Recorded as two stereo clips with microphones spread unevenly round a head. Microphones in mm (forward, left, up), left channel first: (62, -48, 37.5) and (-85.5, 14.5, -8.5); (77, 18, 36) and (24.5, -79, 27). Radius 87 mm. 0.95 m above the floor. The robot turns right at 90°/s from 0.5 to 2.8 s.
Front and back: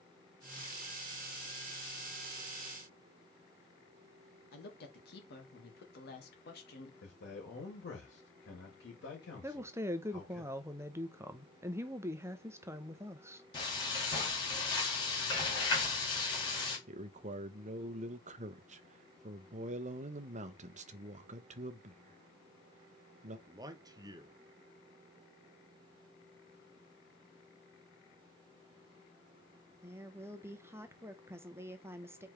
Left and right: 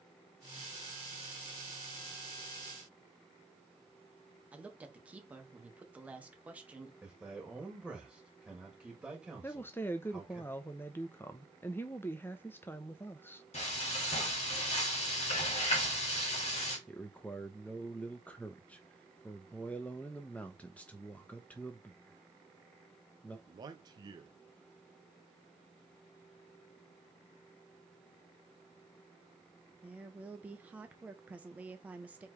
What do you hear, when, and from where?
4.5 s a woman speaking: 45° right, 1.5 m
7.0 s a man speaking: 40° right, 1.8 m
9.4 s a woman speaking: 130° left, 0.6 m
13.5 s frying: 40° left, 2.5 m
16.9 s a man speaking: 145° left, 0.6 m
23.5 s a man speaking: 155° right, 0.7 m
29.8 s a woman speaking: 175° right, 0.7 m